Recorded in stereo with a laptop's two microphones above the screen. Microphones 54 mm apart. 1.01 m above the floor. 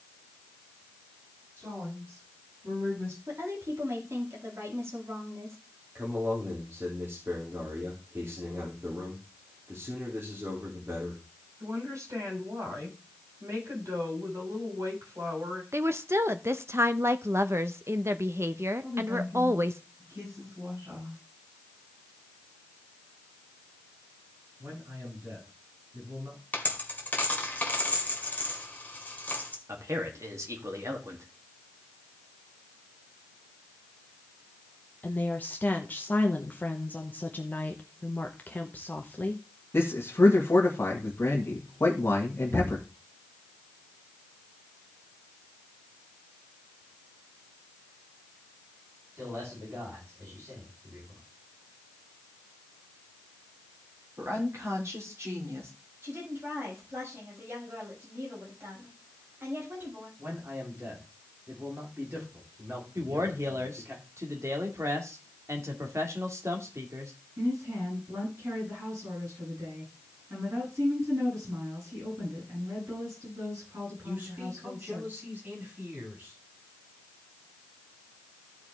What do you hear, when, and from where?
1.6 s a woman speaking: 55° right (ahead or behind), 9 m; by 3.2 s 60° right (ahead or behind), 10.5 m
3.3 s a woman speaking: 55° right (ahead or behind), 2.5 m
6.0 s a man speaking: 45° right (ahead or behind), 2.5 m
11.6 s a woman speaking: 80° right, 4.5 m
15.7 s a woman speaking: 55° right (ahead or behind), 0.8 m
18.8 s a woman speaking: 50° right (ahead or behind), 9 m
24.6 s a man speaking: 40° right (ahead or behind), 8 m
26.5 s a dropped coin: 30° left (ahead or behind), 1.4 m
29.7 s a man speaking: 70° right (ahead or behind), 2.5 m
35.0 s a woman speaking: 35° left (ahead or behind), 0.9 m
39.7 s a man speaking: 55° left (ahead or behind), 1.8 m
42.5 s knocking: 75° right (ahead or behind), 6.5 m
49.2 s a man speaking: 50° right (ahead or behind), 8 m
54.2 s a woman speaking: 60° right (ahead or behind), 3.5 m
56.0 s a woman speaking: 45° right (ahead or behind), 5 m
60.2 s a man speaking: 45° right (ahead or behind), 3 m
63.0 s a man speaking: 65° right (ahead or behind), 2.0 m
67.4 s a woman speaking: 75° right (ahead or behind), 8 m
74.0 s a man speaking: 40° right (ahead or behind), 6 m